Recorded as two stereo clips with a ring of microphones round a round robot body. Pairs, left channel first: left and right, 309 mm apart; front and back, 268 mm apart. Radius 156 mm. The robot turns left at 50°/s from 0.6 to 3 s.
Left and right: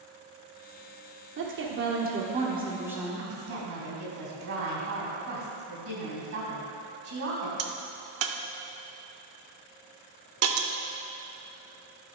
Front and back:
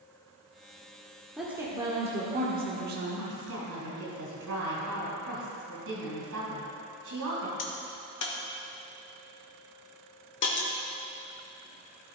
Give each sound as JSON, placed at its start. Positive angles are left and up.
{"t": 1.4, "sound": "a woman speaking", "azimuth_deg": -90, "distance_m": 1.1}
{"t": 3.2, "sound": "a woman speaking", "azimuth_deg": -135, "distance_m": 3.0}
{"t": 7.6, "sound": "a crack", "azimuth_deg": -50, "distance_m": 0.6}